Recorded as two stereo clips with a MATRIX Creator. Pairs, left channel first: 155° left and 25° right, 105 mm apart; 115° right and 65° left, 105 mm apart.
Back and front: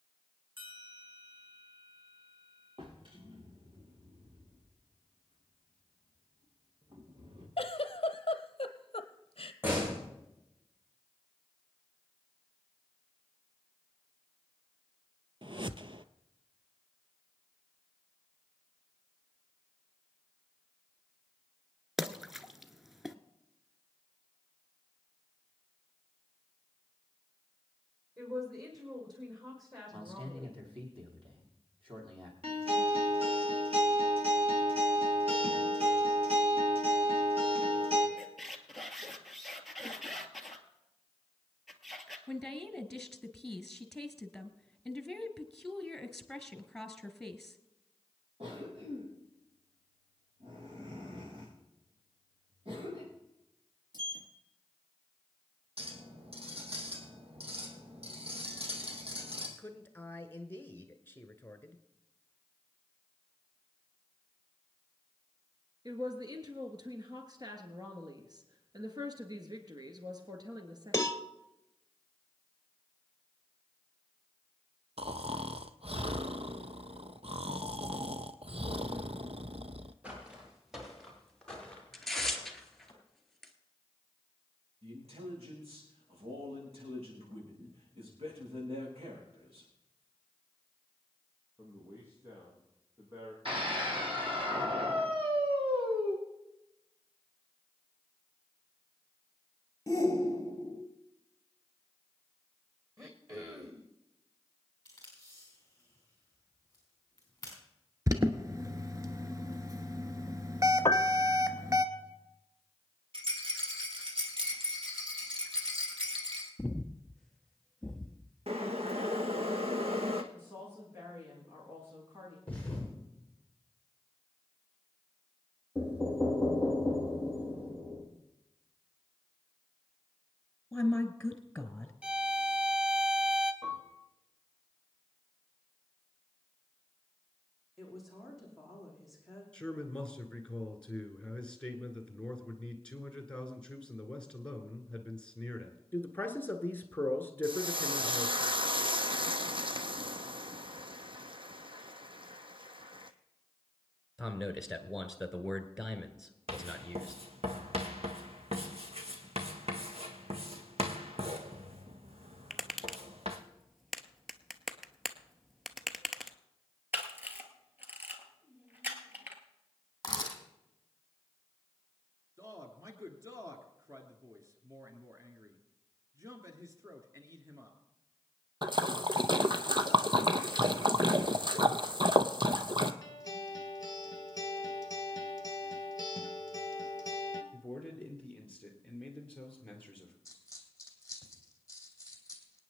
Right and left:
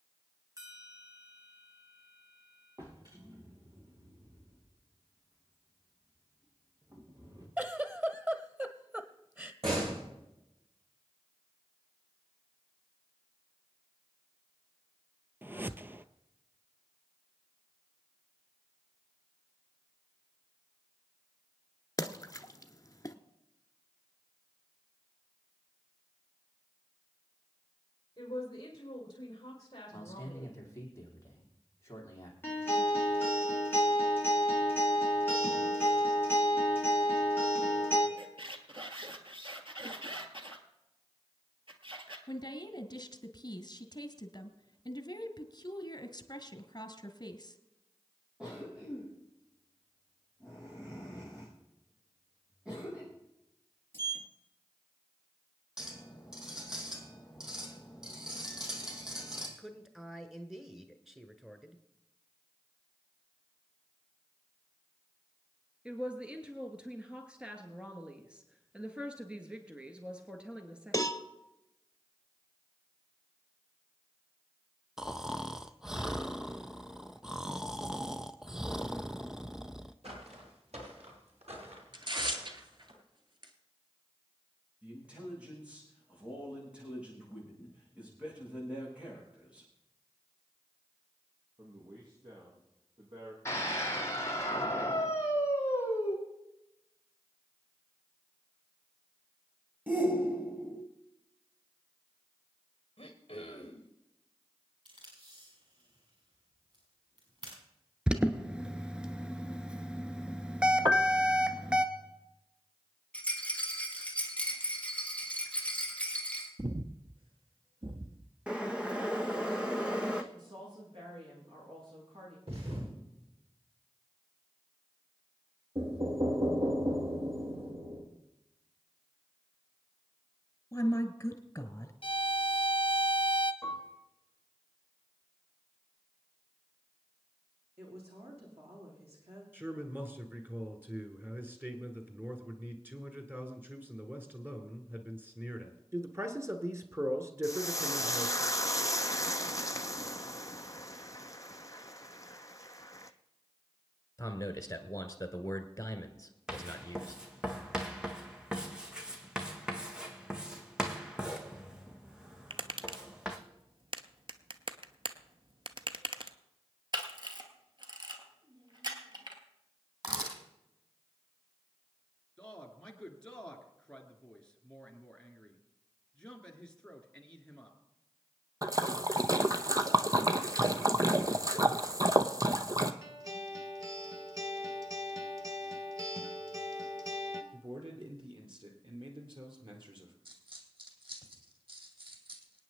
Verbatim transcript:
It was the interval between Hochstadt and While standing at their feet the other day, shortly after. When Diana dished the peas, she tasted them, and a very peculiar expression crossed her face. Couldn't I, indeed, she retorted. It was the interval between Hochstadt and Ramillies, and the first of these victories was foretelling the second. The intelligence of all intelligent women is better than their characters. From the waist down, the barrack... Barium are also cardiac. Why, my good God. It was hard to follow his cousin. Sherman must have recalled, too, how his statement that the North would need two hundred thousand troops in the West alone had been sneered at. Do the prices of these pearls differ depending on... Tom noticed at once that the word diamonds was not used. Dog, my good dog, cried the voice, more and more angry. Jump at his throat and eat him up. In the instant and made themselves masters of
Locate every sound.
0.6 s a bell: 15° left, 3 m
2.8 s a drawer: 15° left, 4.5 m
7.6 s a giggle: 140° left, 0.9 m
9.6 s a door slam: 45° left, 5 m
15.4 s a whoosh: straight ahead, 0.5 m
22.0 s a splash: 110° right, 0.7 m
28.2 s a woman speaking: 70° right, 4 m
29.9 s a man speaking: 50° right, 4.5 m
32.4 s a guitar: 40° right, 5.5 m
38.2 s a squeak: 70° left, 1.3 m
42.3 s a woman speaking: 115° right, 1.3 m
48.4 s a cough: 10° right, 5 m
53.9 s a sliding door: 50° right, 1.1 m
55.8 s a clink: 15° right, 3 m
59.6 s a man speaking: 145° left, 1.1 m
65.8 s a woman speaking: 10° right, 1.6 m
70.9 s a cowbell: 150° right, 0.8 m
75.0 s snoring: 15° right, 0.7 m
80.0 s footsteps: 55° left, 5.5 m; by 82.9 s 95° left, 5 m
81.9 s tearing paper: 75° left, 1.7 m
84.8 s a man speaking: 10° right, 7.5 m
91.6 s a man speaking: 40° left, 3.5 m
93.5 s a scream: 50° right, 4.5 m
99.9 s a shout: 130° left, 1.3 m
103.0 s throat clearing: 80° right, 2.5 m
104.8 s tape being pulled: 95° left, 6 m
108.1 s an alarm: 5° right, 1.0 m
110.8 s a piano: 100° left, 0.8 m
113.1 s a rattle: 35° right, 3 m
116.6 s breathing: 75° left, 0.8 m
118.5 s boiling: 10° right, 1.4 m
120.3 s a woman speaking: 40° left, 7.5 m
122.5 s a thud: 80° left, 6 m
125.8 s knocking: 55° left, 3 m
130.7 s a woman speaking: 130° right, 1.4 m
132.0 s a violin: 100° right, 0.9 m
133.6 s a piano: 40° right, 2.5 m
137.8 s a woman speaking: 65° left, 5 m
139.5 s a man speaking: 95° left, 1.6 m
145.9 s a man speaking: 105° left, 1.3 m
147.4 s frying: 55° right, 0.8 m
154.2 s a man speaking: 105° right, 1.3 m
156.5 s writing: 15° right, 1.6 m
162.5 s tapping: 70° left, 0.7 m
166.9 s a camera shutter: 45° left, 1.9 m
170.0 s a camera shutter: 110° left, 2.5 m
172.4 s a man speaking: 40° right, 1.9 m
178.6 s a splash: 15° left, 0.8 m
183.0 s a guitar: 115° left, 1.3 m
187.5 s a man speaking: 85° left, 2.5 m
190.2 s a dropped coin: 100° left, 2.5 m